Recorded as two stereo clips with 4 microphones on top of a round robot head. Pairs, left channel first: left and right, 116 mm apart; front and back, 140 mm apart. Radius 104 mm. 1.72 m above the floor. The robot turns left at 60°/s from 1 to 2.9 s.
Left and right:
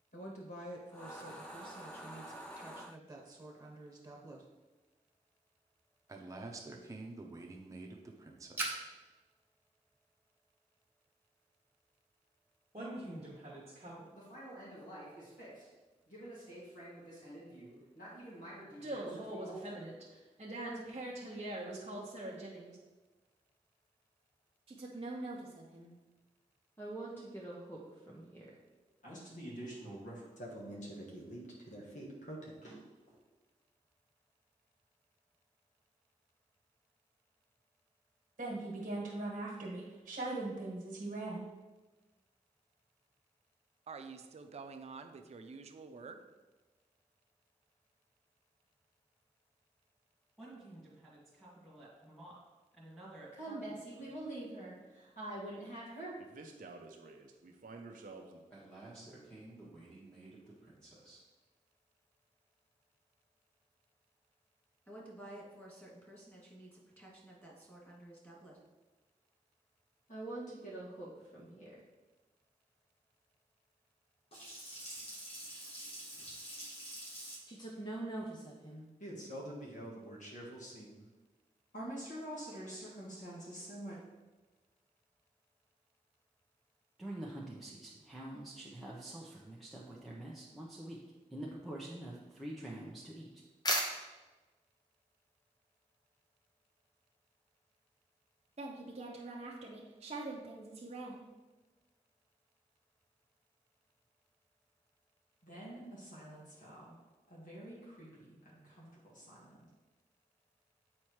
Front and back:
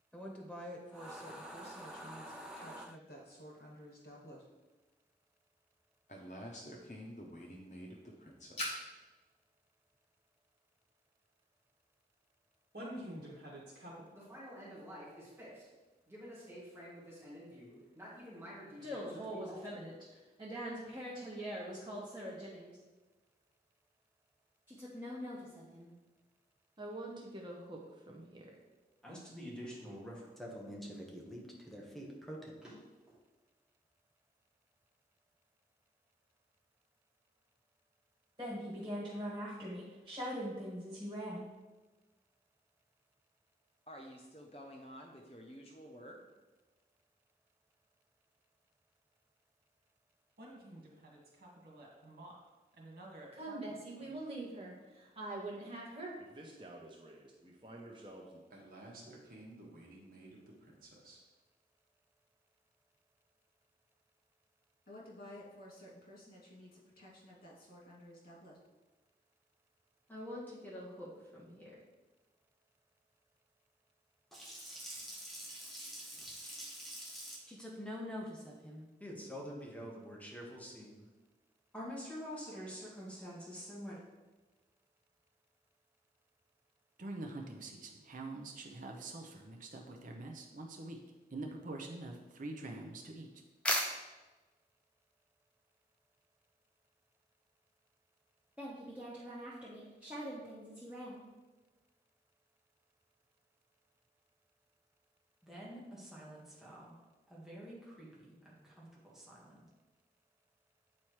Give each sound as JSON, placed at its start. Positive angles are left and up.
{"t": 0.1, "sound": "a woman speaking", "azimuth_deg": 95, "distance_m": 1.0}
{"t": 6.1, "sound": "a man speaking", "azimuth_deg": -40, "distance_m": 0.7}
{"t": 8.6, "sound": "a splash", "azimuth_deg": -30, "distance_m": 0.8}
{"t": 12.7, "sound": "a woman speaking", "azimuth_deg": -150, "distance_m": 1.2}
{"t": 14.1, "sound": "a man speaking", "azimuth_deg": 110, "distance_m": 2.0}
{"t": 18.8, "sound": "a woman speaking", "azimuth_deg": -115, "distance_m": 0.8}
{"t": 24.7, "sound": "a woman speaking", "azimuth_deg": -105, "distance_m": 0.6}
{"t": 26.8, "sound": "a woman speaking", "azimuth_deg": 160, "distance_m": 0.7}
{"t": 29.0, "sound": "a man speaking", "azimuth_deg": 85, "distance_m": 2.0}
{"t": 30.4, "sound": "a man speaking", "azimuth_deg": 90, "distance_m": 1.1}
{"t": 32.6, "sound": "a drawer", "azimuth_deg": 95, "distance_m": 2.0}
{"t": 38.4, "sound": "a woman speaking", "azimuth_deg": -110, "distance_m": 1.5}
{"t": 43.9, "sound": "a woman speaking", "azimuth_deg": -60, "distance_m": 0.6}
{"t": 50.4, "sound": "a woman speaking", "azimuth_deg": 180, "distance_m": 1.8}
{"t": 53.3, "sound": "a woman speaking", "azimuth_deg": 135, "distance_m": 1.9}
{"t": 56.2, "sound": "a man speaking", "azimuth_deg": -115, "distance_m": 0.7}
{"t": 58.5, "sound": "a man speaking", "azimuth_deg": 175, "distance_m": 1.4}
{"t": 64.9, "sound": "a woman speaking", "azimuth_deg": 20, "distance_m": 2.5}
{"t": 70.1, "sound": "a woman speaking", "azimuth_deg": 80, "distance_m": 1.9}
{"t": 74.3, "sound": "a running tap", "azimuth_deg": 90, "distance_m": 1.2}
{"t": 77.5, "sound": "a woman speaking", "azimuth_deg": 80, "distance_m": 0.6}
{"t": 79.0, "sound": "a man speaking", "azimuth_deg": 80, "distance_m": 1.5}
{"t": 81.7, "sound": "a woman speaking", "azimuth_deg": 85, "distance_m": 2.0}
{"t": 87.0, "sound": "a man speaking", "azimuth_deg": 180, "distance_m": 0.6}
{"t": 93.7, "sound": "a camera shutter", "azimuth_deg": 80, "distance_m": 0.5}
{"t": 98.6, "sound": "a woman speaking", "azimuth_deg": -100, "distance_m": 0.8}
{"t": 105.4, "sound": "a woman speaking", "azimuth_deg": 95, "distance_m": 1.7}